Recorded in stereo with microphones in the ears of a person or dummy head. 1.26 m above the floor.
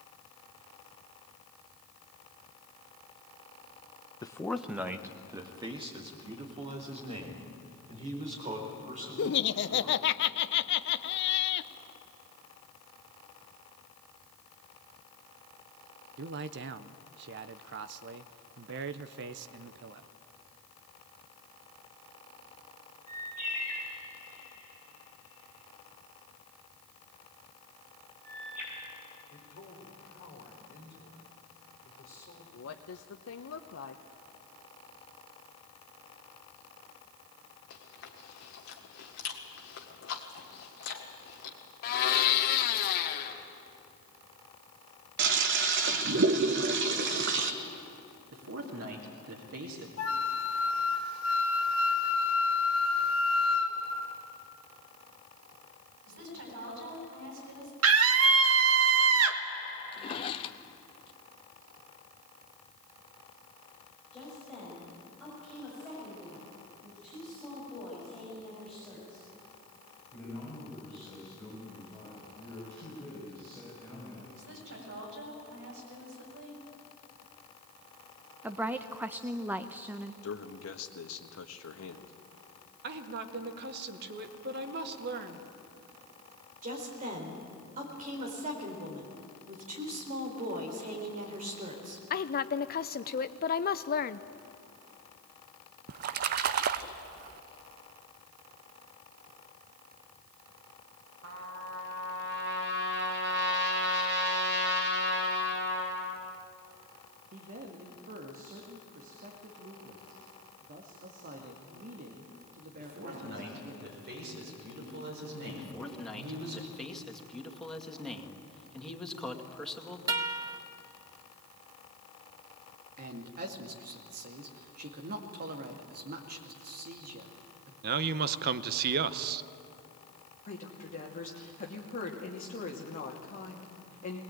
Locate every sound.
4.2 s a man speaking: 20° left (ahead or behind), 0.7 m; by 10.0 s 35° right (ahead or behind), 6 m
9.2 s laughter: 60° left (ahead or behind), 0.8 m
16.2 s a man speaking: 55° right (ahead or behind), 0.5 m
23.1 s a bird: 10° right (ahead or behind), 8.5 m
29.3 s a man speaking: 45° left (ahead or behind), 4 m
32.5 s a woman speaking: 75° left (ahead or behind), 1.0 m
37.7 s chewing: 60° left (ahead or behind), 1.8 m
41.8 s a blender: 55° left (ahead or behind), 1.1 m
45.2 s a toilet flushing: 60° right (ahead or behind), 1.2 m
48.3 s a man speaking: 75° right (ahead or behind), 2.5 m
50.0 s a flute: 80° left, 2 m
56.0 s a woman speaking: 80° right, 7.5 m
57.8 s a scream: 75° right (ahead or behind), 1.6 m
59.9 s a drawer: 30° left (ahead or behind), 0.7 m
64.1 s a woman speaking: centre (ahead or behind), 6 m
70.1 s a man speaking: 10° left (ahead or behind), 7 m
74.3 s a woman speaking: 65° right (ahead or behind), 7.5 m
78.4 s a woman speaking: 10° right (ahead or behind), 0.6 m
80.2 s a man speaking: 75° left (ahead or behind), 1.2 m
82.8 s a woman speaking: 55° right (ahead or behind), 2 m
86.6 s a woman speaking: 40° right (ahead or behind), 4 m
92.1 s a woman speaking: 40° left (ahead or behind), 0.6 m
95.9 s a splash: 50° right (ahead or behind), 0.6 m
101.2 s a trumpet: 75° right (ahead or behind), 4 m
107.3 s a man speaking: 45° right (ahead or behind), 1.9 m
112.8 s a man speaking: 55° right (ahead or behind), 5.5 m
115.6 s a man speaking: 5° left (ahead or behind), 2 m
120.1 s a guitar: 15° right (ahead or behind), 1.4 m
123.0 s a man speaking: 50° right (ahead or behind), 2 m
127.8 s a man speaking: 50° right (ahead or behind), 0.8 m
130.5 s a woman speaking: 40° left (ahead or behind), 2.5 m